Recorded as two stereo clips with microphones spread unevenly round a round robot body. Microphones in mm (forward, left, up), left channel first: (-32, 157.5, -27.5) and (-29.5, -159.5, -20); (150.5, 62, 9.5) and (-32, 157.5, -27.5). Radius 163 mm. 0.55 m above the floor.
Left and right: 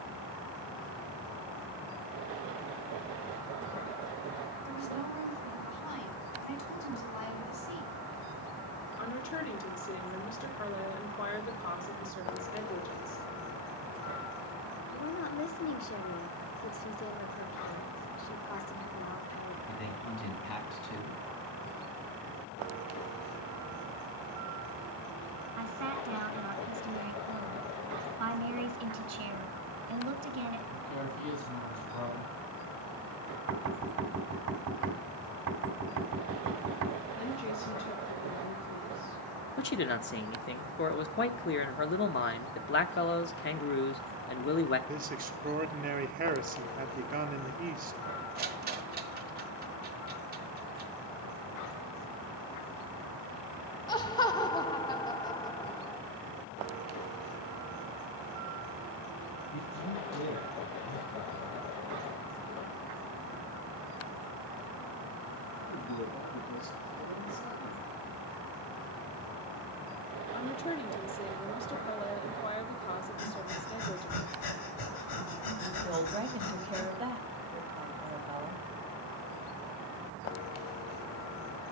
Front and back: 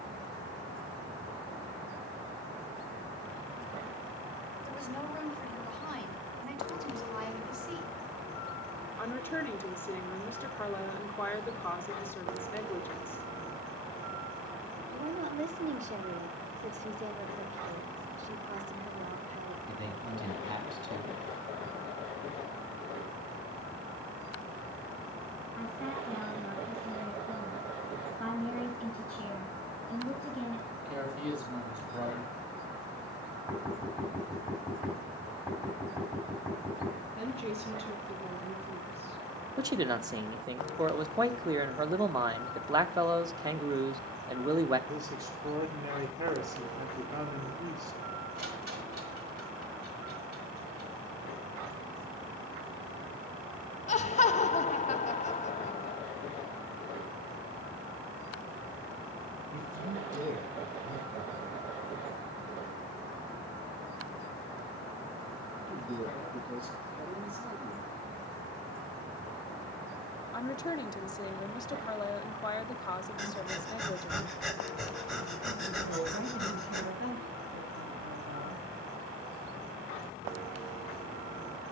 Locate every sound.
4.7 s a woman speaking: 50° left, 3 m; by 7.9 s 65° left, 5.5 m
9.0 s a woman speaking: 60° left, 1.6 m
14.9 s a woman speaking: 125° left, 1.1 m
19.7 s a man speaking: 85° left, 5 m
25.6 s a woman speaking: 120° right, 2.5 m
30.7 s a man speaking: 70° left, 2.5 m
33.5 s knocking: 130° right, 3 m
37.1 s a woman speaking: 95° left, 6 m
39.6 s a man speaking: 110° left, 0.8 m
44.9 s a man speaking: 145° right, 1.0 m
48.4 s a rattle: 150° right, 1.5 m
53.9 s laughter: 20° left, 0.8 m
59.5 s a man speaking: 105° left, 8.5 m
65.6 s a man speaking: 90° left, 9.5 m
70.3 s a woman speaking: 40° left, 0.7 m
73.2 s breathing: 65° left, 2.5 m
75.8 s a woman speaking: 160° right, 2.5 m